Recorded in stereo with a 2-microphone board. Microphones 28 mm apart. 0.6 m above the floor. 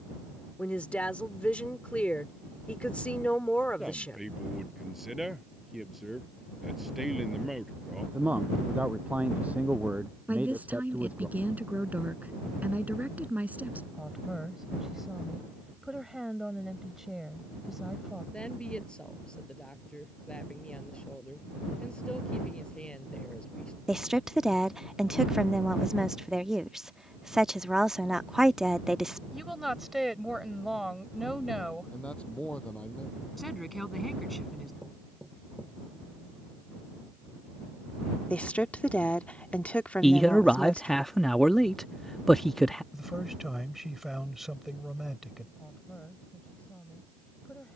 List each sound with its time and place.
0.6 s a woman speaking: 55° left (ahead or behind)
3.8 s a man speaking: 10° right (ahead or behind)
8.1 s a man speaking: 65° right (ahead or behind)
10.3 s a woman speaking: 85° right
13.9 s a woman speaking: 15° right (ahead or behind)
18.3 s a woman speaking: 35° left (ahead or behind)
23.9 s a woman speaking: 20° right (ahead or behind)
29.3 s a woman speaking: 10° right (ahead or behind)
31.9 s a man speaking: 45° left (ahead or behind)
33.4 s a woman speaking: 5° left (ahead or behind)
34.8 s knocking: 75° right (ahead or behind)
38.3 s a woman speaking: 55° left (ahead or behind)
40.0 s a man speaking: 10° left (ahead or behind)
42.9 s a man speaking: 10° right (ahead or behind)
45.6 s a woman speaking: 65° left (ahead or behind)